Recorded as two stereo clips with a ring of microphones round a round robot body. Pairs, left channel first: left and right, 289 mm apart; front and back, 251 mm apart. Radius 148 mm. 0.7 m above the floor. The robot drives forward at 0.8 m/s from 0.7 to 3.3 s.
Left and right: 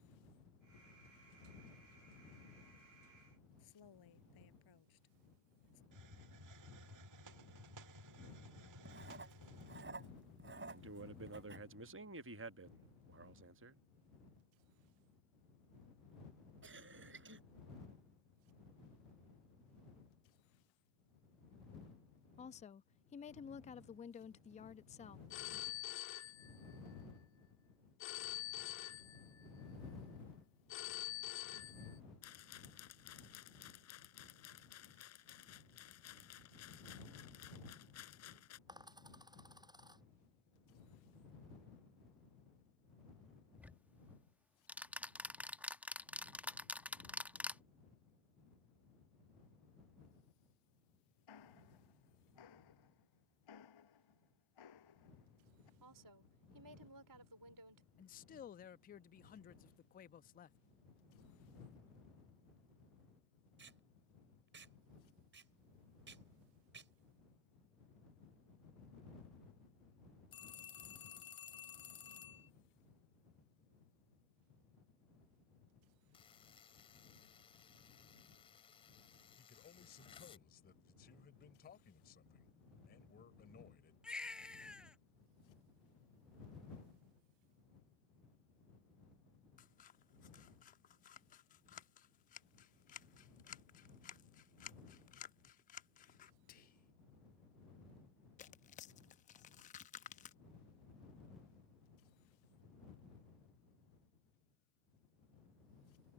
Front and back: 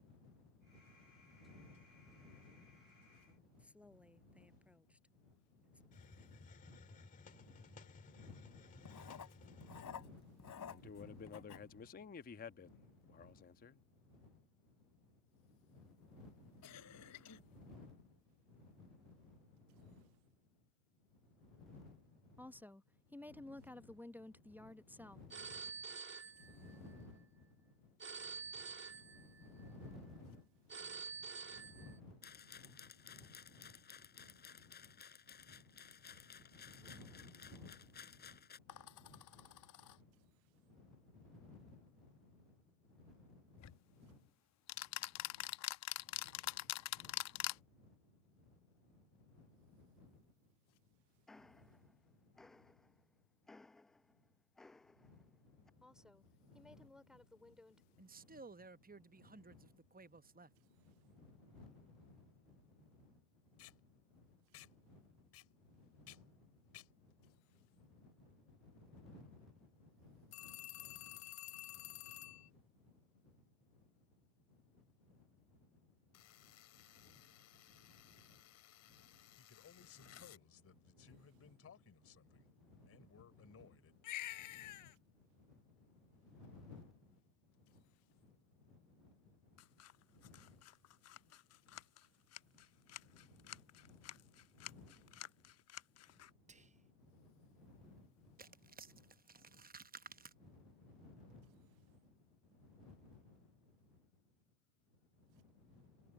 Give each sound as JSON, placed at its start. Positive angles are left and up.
{"t": 3.6, "sound": "a woman speaking", "azimuth_deg": 95}
{"t": 5.9, "sound": "a hiss", "azimuth_deg": -65}
{"t": 8.8, "sound": "writing", "azimuth_deg": -35}
{"t": 10.7, "sound": "a man speaking", "azimuth_deg": -50}
{"t": 16.6, "sound": "a cough", "azimuth_deg": -40}
{"t": 22.4, "sound": "a woman speaking", "azimuth_deg": 110}
{"t": 25.3, "sound": "a phone ringing", "azimuth_deg": 135}
{"t": 32.2, "sound": "a rattle", "azimuth_deg": 50}
{"t": 38.7, "sound": "a dropped coin", "azimuth_deg": -15}
{"t": 43.6, "sound": "ticking", "azimuth_deg": -5}
{"t": 51.3, "sound": "ticking", "azimuth_deg": 90}
{"t": 55.8, "sound": "a woman speaking", "azimuth_deg": -90}
{"t": 58.0, "sound": "a man speaking", "azimuth_deg": 140}
{"t": 63.6, "sound": "tape being pulled", "azimuth_deg": -40}
{"t": 70.3, "sound": "a phone ringing", "azimuth_deg": 15}
{"t": 76.1, "sound": "a buzzer", "azimuth_deg": 15}
{"t": 79.4, "sound": "a man speaking", "azimuth_deg": 30}
{"t": 84.0, "sound": "a baby crying", "azimuth_deg": -5}
{"t": 89.6, "sound": "scissors", "azimuth_deg": 25}
{"t": 96.5, "sound": "whispering", "azimuth_deg": 135}
{"t": 98.4, "sound": "tearing paper", "azimuth_deg": 145}